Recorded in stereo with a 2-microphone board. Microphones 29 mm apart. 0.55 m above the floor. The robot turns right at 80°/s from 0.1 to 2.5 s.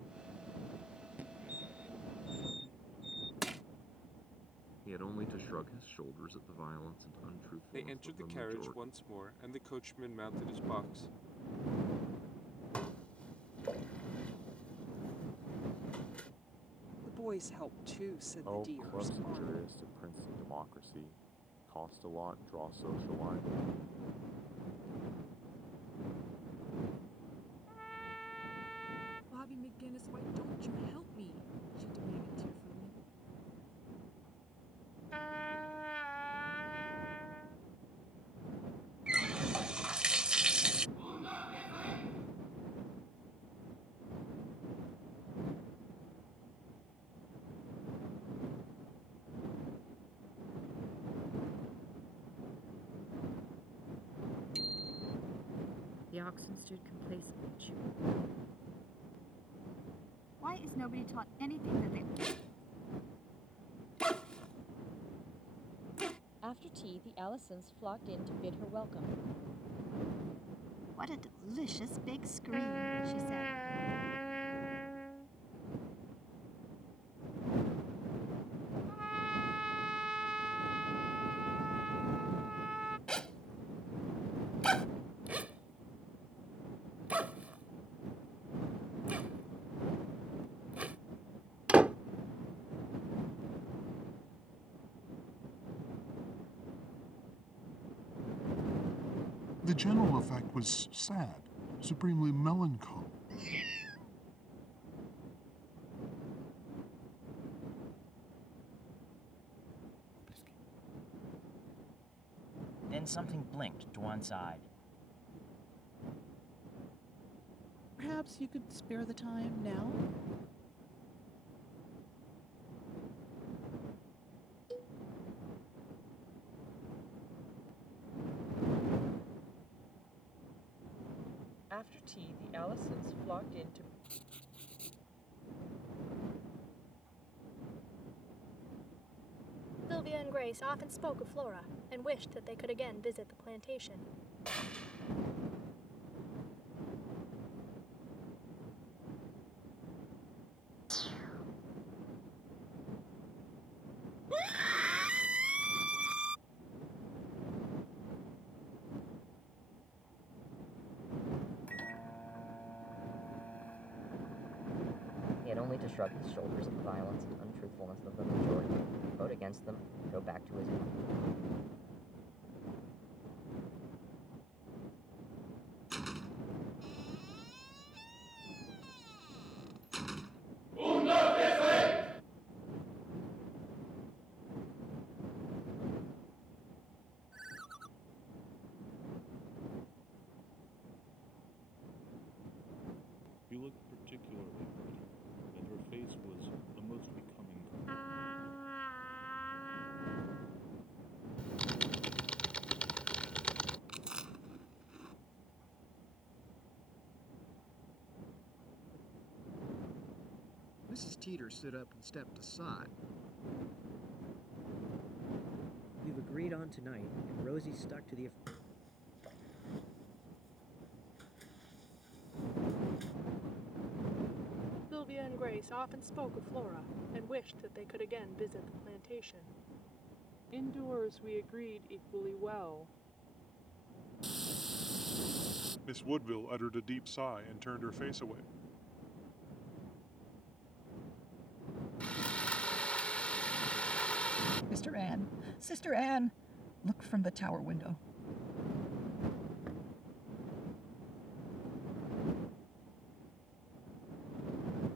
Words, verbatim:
He had only to shrug his shoulders at the violence and untruthfulness. They entered the, the carriage majority. once more, and the coachman mounted his box. The boys helped too, said oh, the dears. Clubs and jurists of Princeton democracy. Cost a lot, draw social line. Bobby McGinnis, why don't you help me? She demanded tearfully. The oxen stood complacently chewing. Why is nobody taught anything that they... After tea, the Allisons flocked in to bid her welcome. What a delicious big screen, she said. The general effect was sad, supremely melancholy. Then something blinked to one side. Perhaps you could spare the time now? After tea, the Allisons flocked into... Sylvia and Grace often spoke of Flora and wished that they could again visit the plantation. He had only to shrug his shoulders at the violence and untruthfulness of the majority, vote against them, and go back to his room. You look particularly pretty, and her face was a most becoming color. Missus Teeter stood up and stepped aside. We've agreed on tonight, and Rosie stuck to the... Sylvia and Grace often spoke of Flora and wished that they could again visit the plantation. Indoors we agreed equally well. Miss Woodville uttered a deep sigh and turned her face away. Mister Anne, Sister Anne, look from the tower window.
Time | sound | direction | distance
1.2 | a fire alarm | 75° right (ahead or behind) | ?
3.4 | crushing | 5° right (ahead or behind) | ?
4.8 | a man speaking | 65° left (ahead or behind) | ?
7.7 | a man speaking | 20° left (ahead or behind) | ?
12.7 | dishes clattering | 50° left (ahead or behind) | ?
17.1 | a woman speaking | centre (ahead or behind) | ?
18.4 | a man speaking | 85° right | ?
27.7 | a trumpet | 10° left (ahead or behind) | ?
29.3 | a woman speaking | 10° left (ahead or behind) | ?
35.1 | a trumpet | 40° left (ahead or behind) | ?
39.1 | a running tap | 35° right (ahead or behind) | ?
41.0 | a shout | 50° right (ahead or behind) | ?
54.5 | a bicycle bell | 15° right (ahead or behind) | ?
56.1 | a woman speaking | 80° right | ?
60.4 | a woman speaking | 55° left (ahead or behind) | ?
62.2 | a zipper | 35° left (ahead or behind) | ?
66.4 | a woman speaking | 15° right (ahead or behind) | ?
71.0 | a woman speaking | 20° right (ahead or behind) | ?
72.5 | a trumpet | 30° left (ahead or behind) | ?
78.9 | a trumpet | 30° right (ahead or behind) | ?
83.1 | a zipper | 25° left (ahead or behind) | ?
85.3 | a zipper | 65° right (ahead or behind) | ?
91.7 | a door slam | 50° right (ahead or behind) | ?
99.6 | a man speaking | 20° left (ahead or behind) | ?
103.3 | a cat meowing | 35° right (ahead or behind) | ?
110.2 | whispering | 10° right (ahead or behind) | ?
112.9 | a man speaking | 35° left (ahead or behind) | ?
118.0 | a woman speaking | centre (ahead or behind) | ?
124.7 | a cowbell | 5° left (ahead or behind) | ?
131.7 | a woman speaking | 45° right (ahead or behind) | ?
134.0 | writing | 40° left (ahead or behind) | ?
139.9 | a woman speaking | 5° right (ahead or behind) | ?
144.4 | a gunshot | 40° left (ahead or behind) | ?
150.9 | a whoosh | 25° left (ahead or behind) | ?
154.3 | a scream | 45° right (ahead or behind) | ?
161.7 | a microwave | 65° left (ahead or behind) | ?
165.4 | a man speaking | 30° right (ahead or behind) | ?
175.9 | a door slam | 10° right (ahead or behind) | ?
180.8 | a shout | 35° right (ahead or behind) | ?
187.3 | a ringtone | 20° right (ahead or behind) | ?
193.5 | a man speaking | 85° right | ?
197.9 | a trumpet | 65° left (ahead or behind) | ?
201.4 | typing on a keyboard | 45° left (ahead or behind) | ?
203.9 | chewing | 25° right (ahead or behind) | ?
210.9 | a man speaking | 25° left (ahead or behind) | ?
216.0 | a man speaking | centre (ahead or behind) | ?
218.5 | dishes clattering | centre (ahead or behind) | ?
224.9 | a woman speaking | 40° right (ahead or behind) | ?
230.5 | a woman speaking | 15° right (ahead or behind) | ?
234.2 | frying | 15° right (ahead or behind) | ?
235.9 | a man speaking | 20° left (ahead or behind) | ?
242.0 | sawing | 55° left (ahead or behind) | ?
244.7 | a man speaking | 25° left (ahead or behind) | ?
249.6 | knocking | 25° right (ahead or behind) | ?